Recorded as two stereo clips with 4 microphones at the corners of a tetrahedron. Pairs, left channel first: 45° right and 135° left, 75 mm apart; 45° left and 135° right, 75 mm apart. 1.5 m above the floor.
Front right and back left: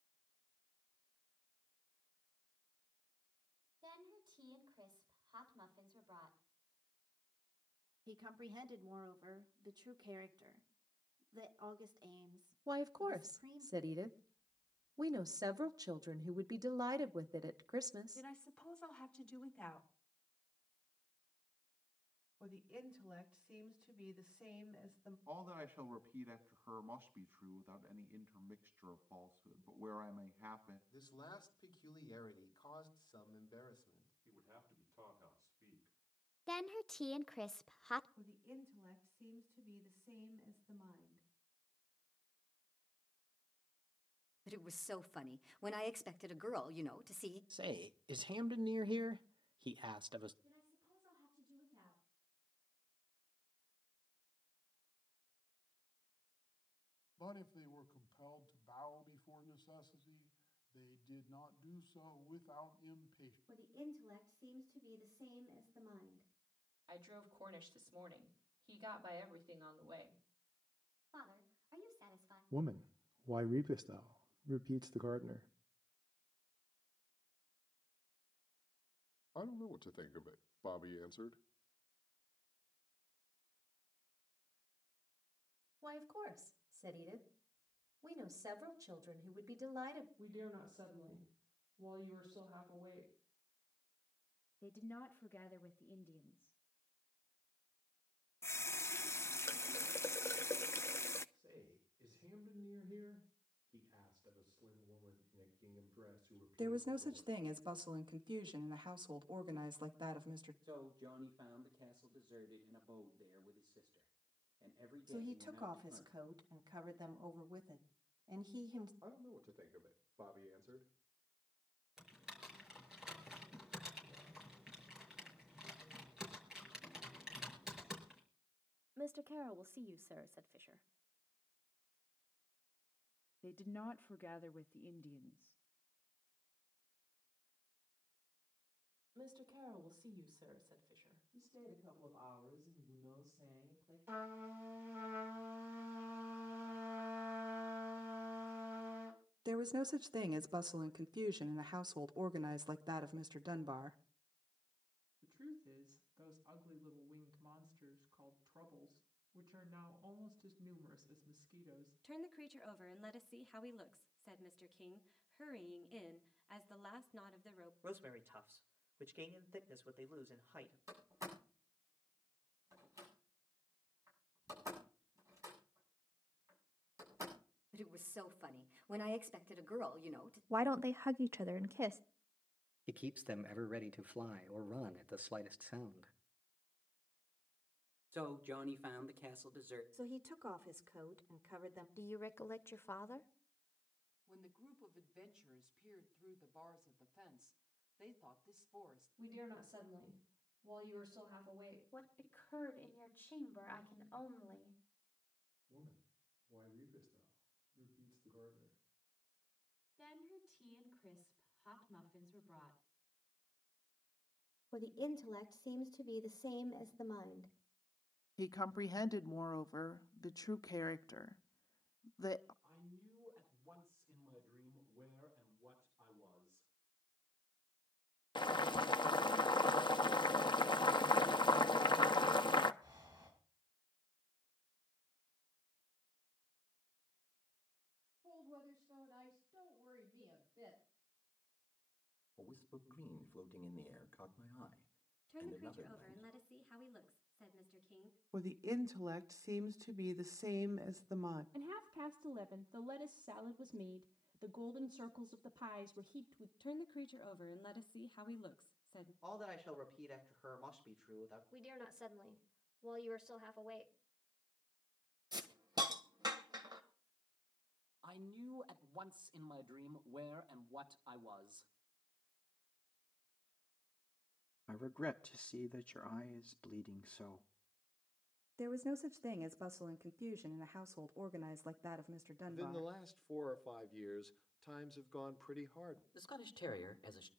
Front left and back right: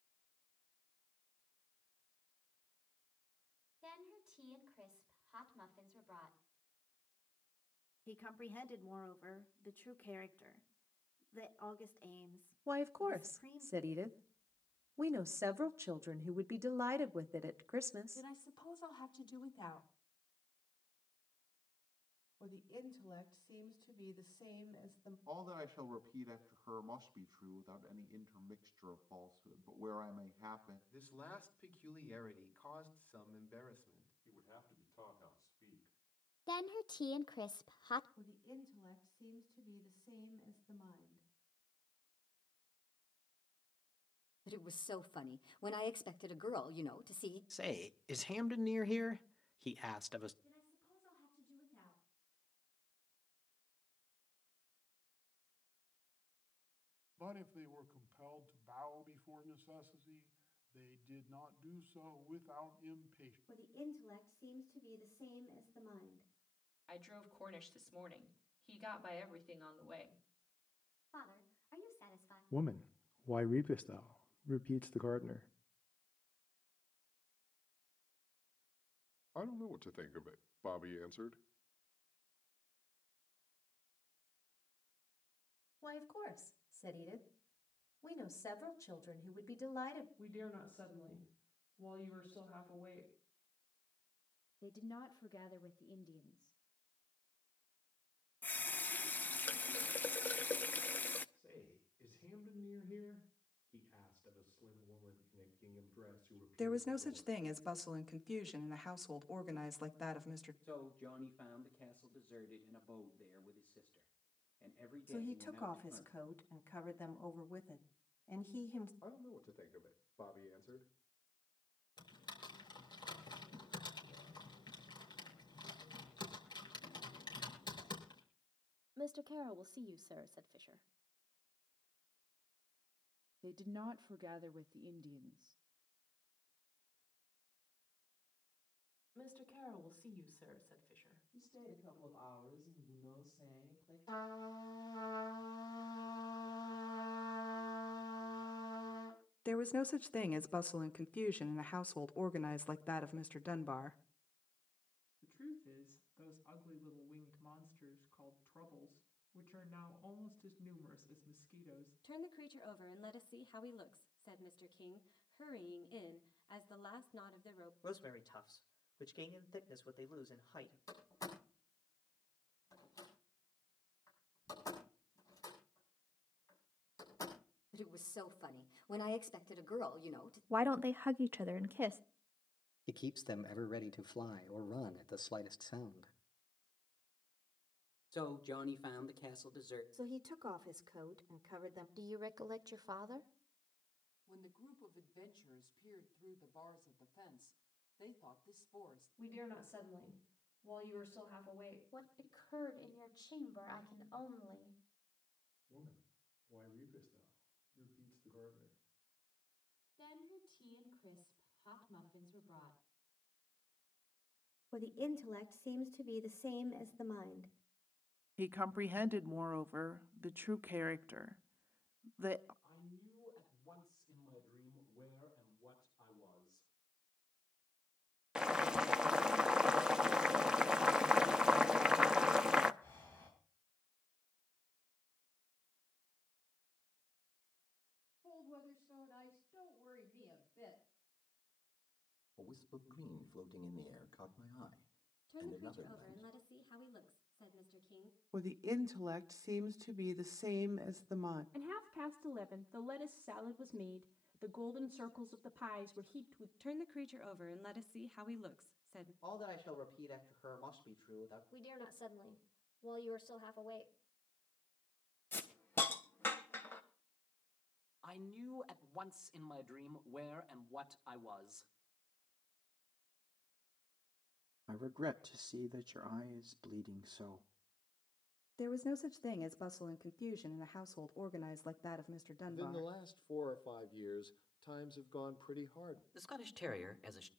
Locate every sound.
3.8 s a woman speaking: 145° left, 4 m
8.1 s a woman speaking: 110° left, 1.6 m
12.7 s a woman speaking: 170° left, 0.9 m
18.1 s a woman speaking: 35° left, 3 m
22.4 s a woman speaking: 60° left, 4 m
25.3 s a man speaking: 170° right, 1.4 m
30.9 s a man speaking: 25° right, 2.5 m
34.2 s a man speaking: 90° left, 8.5 m
36.5 s a woman speaking: 40° left, 0.6 m
38.2 s a woman speaking: 75° left, 5 m
44.5 s a woman speaking: 45° left, 0.9 m
47.5 s a man speaking: 135° left, 0.7 m
50.4 s a woman speaking: 115° left, 9 m
57.2 s a man speaking: 65° right, 1.3 m
63.5 s a woman speaking: 95° left, 5.5 m
66.9 s a woman speaking: 135° left, 3.5 m
71.1 s a woman speaking: 100° left, 3.5 m
72.5 s a man speaking: 115° left, 0.5 m
79.3 s a man speaking: 30° right, 0.7 m
85.8 s a woman speaking: 90° left, 3 m
90.2 s a woman speaking: 115° left, 3.5 m
94.6 s a woman speaking: 20° left, 1.2 m
98.4 s a running tap: 5° right, 0.5 m
101.3 s a man speaking: 115° left, 6 m
106.6 s a woman speaking: 135° left, 1.6 m
110.6 s a man speaking: 115° left, 2 m
115.1 s a woman speaking: 110° left, 2.5 m
119.0 s a man speaking: 90° left, 1.9 m
122.0 s typing on a keyboard: 55° left, 5.5 m
129.0 s a woman speaking: 165° right, 0.7 m
133.4 s a woman speaking: 105° right, 0.5 m
139.2 s a woman speaking: 115° left, 4.5 m
141.3 s a woman speaking: 100° left, 10 m
144.1 s a trumpet: 75° left, 4.5 m
149.4 s a woman speaking: 115° left, 0.8 m
155.2 s a woman speaking: 110° left, 3.5 m
162.0 s a woman speaking: 45° left, 1.6 m
167.8 s a man speaking: 75° left, 1.9 m
170.9 s a door slam: 90° left, 7.5 m
177.7 s a woman speaking: 70° left, 1.8 m
180.5 s a woman speaking: 175° left, 0.6 m
182.9 s a man speaking: 65° left, 0.9 m
188.1 s a man speaking: 70° left, 1.4 m
189.9 s a woman speaking: 165° right, 0.9 m
192.0 s a woman speaking: 100° right, 0.8 m
194.3 s a woman speaking: 55° left, 3 m
199.2 s a woman speaking: 105° left, 9 m
201.9 s a woman speaking: 20° left, 3 m
205.7 s a man speaking: 115° left, 7 m
210.0 s a woman speaking: 50° left, 10 m
214.7 s a woman speaking: 10° right, 2 m
218.4 s a woman speaking: 75° right, 0.6 m
222.6 s a man speaking: 85° left, 8.5 m
228.3 s boiling: 55° right, 0.7 m
232.8 s breathing: 110° left, 7.5 m
238.2 s a woman speaking: 100° left, 4 m
242.4 s a man speaking: 20° left, 2 m
245.3 s a woman speaking: 50° left, 7 m
248.3 s a woman speaking: straight behind, 1.0 m
251.5 s a woman speaking: 160° left, 1.2 m
256.6 s a woman speaking: 50° right, 0.8 m
259.2 s a man speaking: 50° left, 1.8 m
261.5 s a woman speaking: 55° left, 2 m
265.3 s a hiss: 105° left, 1.7 m
268.0 s a man speaking: 140° left, 1.3 m
274.7 s a man speaking: 110° right, 0.6 m
278.6 s a woman speaking: 80° left, 0.6 m
282.5 s a man speaking: 45° left, 1.1 m
286.1 s a man speaking: 45° right, 1.4 m